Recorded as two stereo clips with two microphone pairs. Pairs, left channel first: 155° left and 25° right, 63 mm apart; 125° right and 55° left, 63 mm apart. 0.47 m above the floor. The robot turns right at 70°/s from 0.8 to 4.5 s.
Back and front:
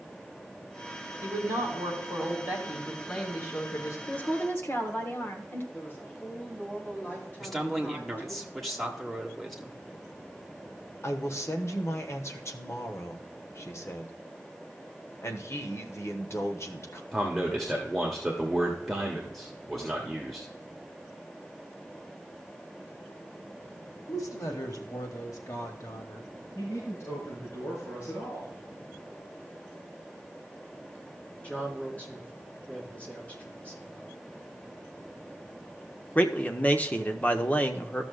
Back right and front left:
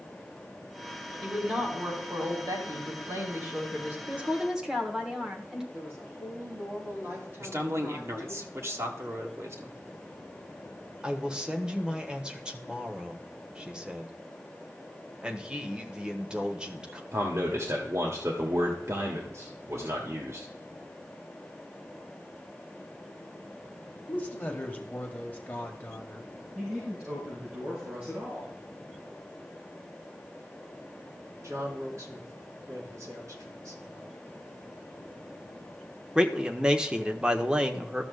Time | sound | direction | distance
1.2 | a woman speaking | 65° right | 3.5 m
4.1 | a woman speaking | 100° left | 1.7 m
5.7 | a woman speaking | 100° left | 5 m
7.4 | a man speaking | 70° left | 1.9 m
11.0 | a man speaking | 125° left | 1.3 m
17.1 | a man speaking | 70° left | 1.5 m
24.1 | a woman speaking | 170° left | 1.9 m
26.6 | a man speaking | 115° left | 5 m
31.4 | a man speaking | 90° left | 4 m
36.1 | a man speaking | 120° left | 0.9 m